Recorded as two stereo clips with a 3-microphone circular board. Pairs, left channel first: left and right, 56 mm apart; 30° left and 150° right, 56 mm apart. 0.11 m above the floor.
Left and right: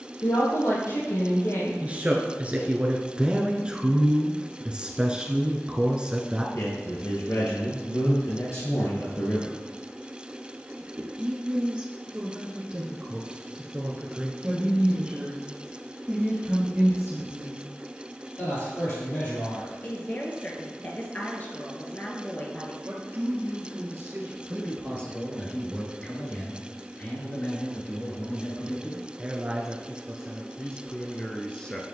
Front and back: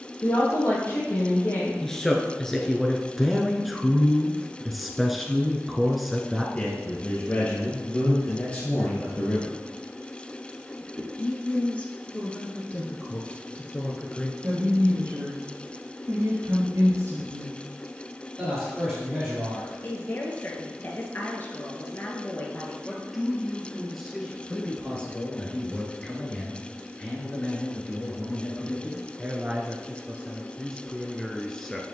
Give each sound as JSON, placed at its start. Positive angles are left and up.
{"t": 0.2, "sound": "a woman speaking", "azimuth_deg": 65, "distance_m": 3.5}
{"t": 1.8, "sound": "a man speaking", "azimuth_deg": -50, "distance_m": 1.3}
{"t": 3.2, "sound": "a man speaking", "azimuth_deg": -65, "distance_m": 1.1}
{"t": 6.5, "sound": "a man speaking", "azimuth_deg": 90, "distance_m": 2.0}
{"t": 10.8, "sound": "a woman speaking", "azimuth_deg": -25, "distance_m": 1.5}
{"t": 14.4, "sound": "a woman speaking", "azimuth_deg": -160, "distance_m": 3.0}
{"t": 18.4, "sound": "a man speaking", "azimuth_deg": 125, "distance_m": 3.5}
{"t": 19.8, "sound": "a woman speaking", "azimuth_deg": 55, "distance_m": 1.9}
{"t": 22.9, "sound": "a man speaking", "azimuth_deg": -65, "distance_m": 2.0}
{"t": 24.5, "sound": "a man speaking", "azimuth_deg": 75, "distance_m": 1.9}
{"t": 29.2, "sound": "a man speaking", "azimuth_deg": -135, "distance_m": 1.1}
{"t": 30.6, "sound": "a man speaking", "azimuth_deg": 100, "distance_m": 1.1}